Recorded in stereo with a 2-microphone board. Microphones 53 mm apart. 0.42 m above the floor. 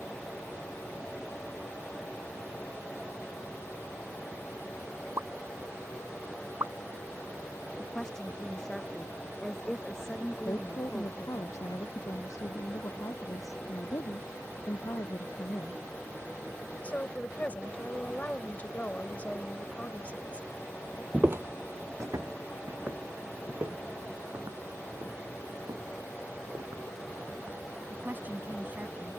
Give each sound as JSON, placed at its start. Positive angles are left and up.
{"t": 5.2, "sound": "a pop", "side_deg": -65}
{"t": 7.8, "sound": "a woman speaking", "side_deg": 10}
{"t": 10.4, "sound": "a woman speaking", "side_deg": 75}
{"t": 16.8, "sound": "a woman speaking", "side_deg": 30}
{"t": 21.1, "sound": "footsteps", "side_deg": -30}
{"t": 27.9, "sound": "a woman speaking", "side_deg": -35}